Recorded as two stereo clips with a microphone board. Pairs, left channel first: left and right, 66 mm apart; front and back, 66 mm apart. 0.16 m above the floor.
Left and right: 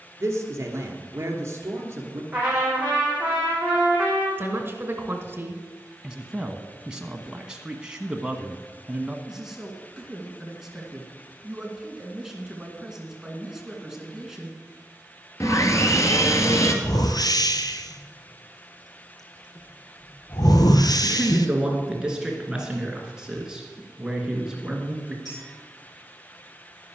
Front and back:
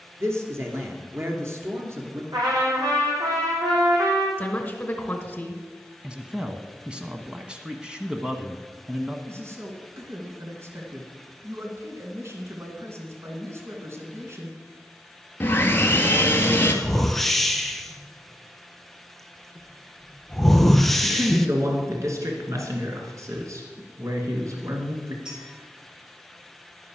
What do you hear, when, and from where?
0.2 s a man speaking: 135° right, 2.5 m
2.3 s a trumpet: 175° right, 4.5 m
4.4 s a woman speaking: 55° right, 1.3 m
6.0 s a man speaking: 140° right, 1.0 m
9.3 s a man speaking: 170° right, 2 m
15.4 s sawing: 55° left, 1.6 m
16.8 s a whoosh: 90° left, 0.9 m
21.0 s a man speaking: 165° right, 2.5 m
25.2 s a clink: 105° left, 4.5 m